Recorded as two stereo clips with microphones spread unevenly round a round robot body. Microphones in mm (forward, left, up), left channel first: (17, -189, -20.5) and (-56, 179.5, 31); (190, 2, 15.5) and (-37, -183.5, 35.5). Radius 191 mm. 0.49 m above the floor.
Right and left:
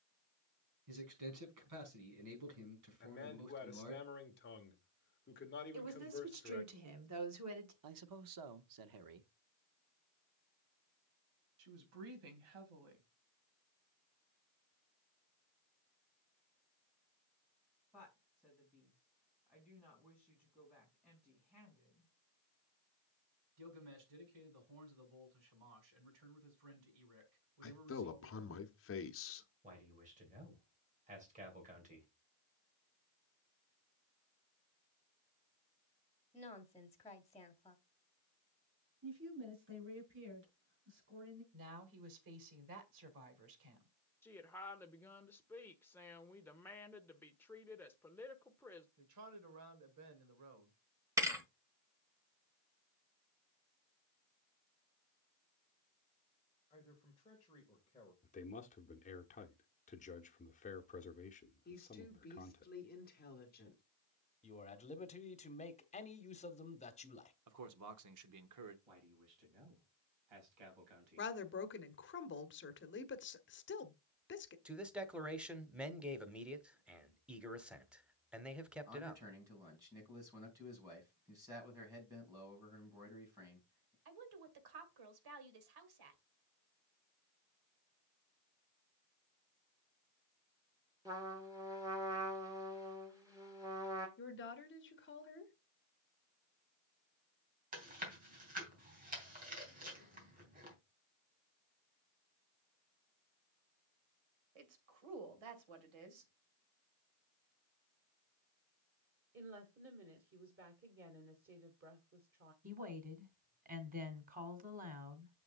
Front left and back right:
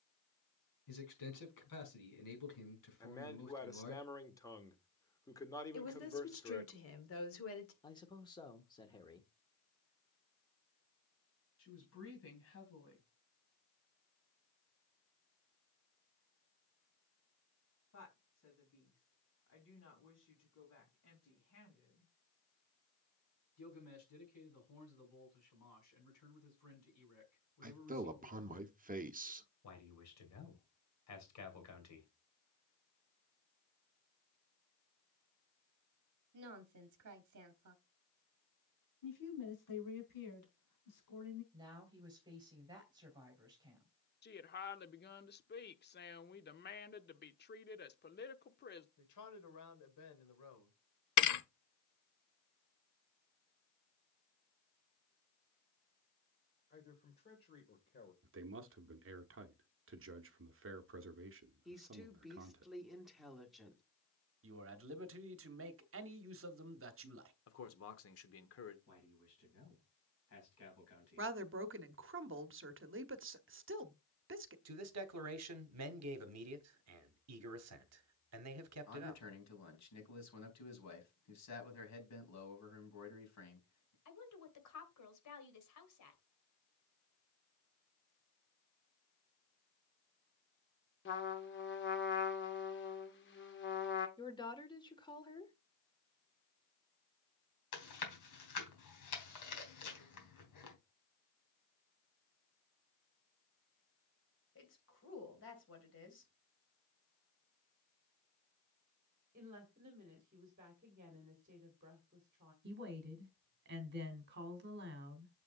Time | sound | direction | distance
0.9 | a man speaking | 55° left | 5 m
3.0 | a man speaking | 35° right | 1.6 m
5.7 | a woman speaking | 60° left | 1.9 m
7.8 | a man speaking | 105° left | 0.9 m
11.6 | a woman speaking | 95° left | 3 m
17.9 | a woman speaking | 15° left | 4 m
23.6 | a man speaking | 80° left | 5 m
27.6 | a man speaking | 85° right | 0.8 m
29.6 | a man speaking | 30° left | 3 m
36.3 | a woman speaking | 150° right | 1.1 m
39.0 | a woman speaking | 40° left | 4.5 m
41.5 | a woman speaking | 140° left | 2.5 m
44.2 | a woman speaking | straight ahead | 1.0 m
49.0 | a man speaking | 55° left | 1.6 m
51.2 | a thud | 15° left | 1.0 m
56.7 | a man speaking | 10° right | 2.5 m
58.2 | a man speaking | 125° right | 0.8 m
61.6 | a woman speaking | 45° right | 1.5 m
64.4 | a man speaking | 130° right | 1.1 m
67.5 | a man speaking | 60° left | 1.0 m
68.9 | a man speaking | 85° left | 3.5 m
71.2 | a woman speaking | 110° right | 1.0 m
74.7 | a man speaking | 165° right | 1.1 m
78.9 | a man speaking | 20° left | 4 m
84.0 | a woman speaking | 70° left | 1.9 m
91.0 | a trumpet | 15° left | 1.6 m
94.2 | a woman speaking | 30° right | 1.7 m
97.7 | chewing | 30° left | 3 m
104.5 | a woman speaking | 90° left | 2.5 m
109.3 | a woman speaking | 160° left | 1.5 m
112.6 | a woman speaking | 170° left | 1.6 m